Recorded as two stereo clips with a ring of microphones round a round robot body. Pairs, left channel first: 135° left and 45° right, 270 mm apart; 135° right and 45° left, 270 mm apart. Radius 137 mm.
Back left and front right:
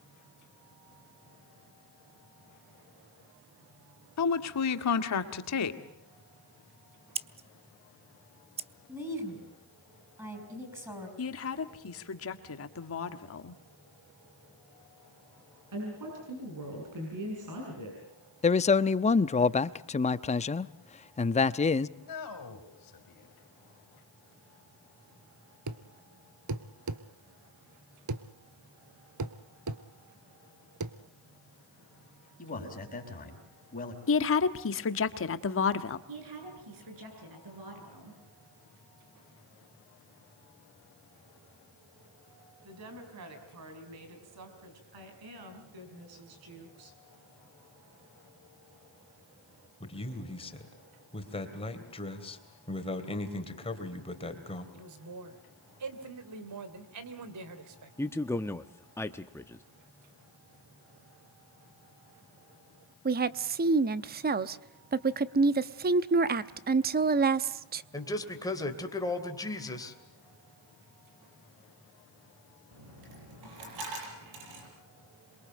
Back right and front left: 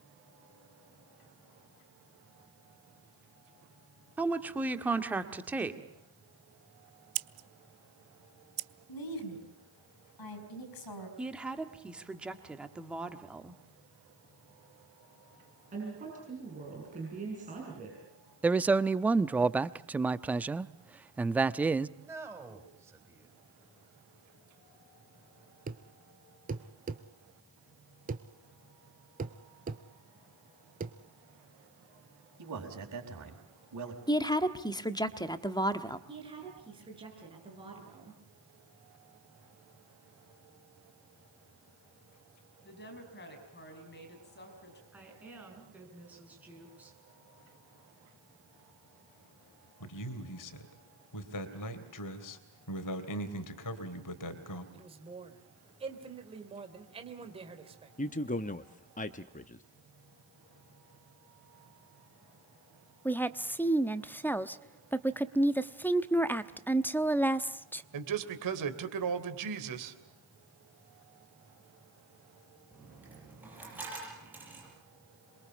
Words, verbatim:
How much will you contract to take? Leave me. I am inexorable. He had had a piece rejected at the vaudeville. And what in the world can be inside of it? There is only one drawback to my pleasure, and that is... No, He was, at that time, well... He had had a piece rejected at the vaudeville. He had had a piece rejected at the vaudeville. The Democratic Party made its suffrage... I am, good Missus Jukes. What you, he said, with that light dress, and without anything to cover you but that gaunt... It was more, infinitely more than anyone dared expect. You two go north. I take Bridges. We had seen and felt, but we could neither think nor act until last... And just because I took it all to Jesus...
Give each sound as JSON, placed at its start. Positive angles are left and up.
{"t": 4.2, "sound": "a woman speaking", "azimuth_deg": 130, "distance_m": 1.8}
{"t": 7.2, "sound": "scissors", "azimuth_deg": 25, "distance_m": 0.8}
{"t": 8.9, "sound": "a woman speaking", "azimuth_deg": -125, "distance_m": 6.5}
{"t": 11.2, "sound": "a woman speaking", "azimuth_deg": 130, "distance_m": 1.7}
{"t": 15.7, "sound": "a woman speaking", "azimuth_deg": -20, "distance_m": 6.0}
{"t": 18.4, "sound": "a man speaking", "azimuth_deg": 120, "distance_m": 0.6}
{"t": 22.0, "sound": "a man speaking", "azimuth_deg": 125, "distance_m": 4.5}
{"t": 25.7, "sound": "a thud", "azimuth_deg": -20, "distance_m": 1.3}
{"t": 32.4, "sound": "a man speaking", "azimuth_deg": 70, "distance_m": 4.5}
{"t": 34.1, "sound": "a woman speaking", "azimuth_deg": 155, "distance_m": 1.3}
{"t": 36.1, "sound": "a woman speaking", "azimuth_deg": -30, "distance_m": 8.5}
{"t": 42.6, "sound": "a woman speaking", "azimuth_deg": -80, "distance_m": 5.0}
{"t": 44.9, "sound": "a woman speaking", "azimuth_deg": -40, "distance_m": 7.5}
{"t": 49.8, "sound": "a man speaking", "azimuth_deg": -155, "distance_m": 2.5}
{"t": 54.7, "sound": "a man speaking", "azimuth_deg": -25, "distance_m": 3.0}
{"t": 58.0, "sound": "a man speaking", "azimuth_deg": -155, "distance_m": 0.7}
{"t": 63.0, "sound": "a woman speaking", "azimuth_deg": -60, "distance_m": 0.8}
{"t": 67.9, "sound": "a man speaking", "azimuth_deg": 60, "distance_m": 3.0}
{"t": 72.7, "sound": "a dropped coin", "azimuth_deg": -40, "distance_m": 7.5}